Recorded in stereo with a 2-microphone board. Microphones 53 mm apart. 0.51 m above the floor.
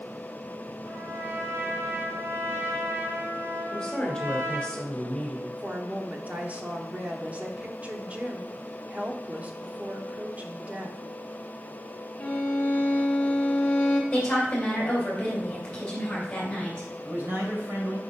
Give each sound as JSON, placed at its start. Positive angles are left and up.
{"t": 0.8, "sound": "a trumpet", "side_deg": -45, "distance_m": 2.0}
{"t": 3.7, "sound": "a woman speaking", "side_deg": 20, "distance_m": 1.5}
{"t": 5.6, "sound": "a woman speaking", "side_deg": -30, "distance_m": 0.9}
{"t": 12.2, "sound": "a violin", "side_deg": 35, "distance_m": 1.0}
{"t": 14.1, "sound": "a woman speaking", "side_deg": 10, "distance_m": 2.5}
{"t": 17.1, "sound": "a man speaking", "side_deg": -45, "distance_m": 3.0}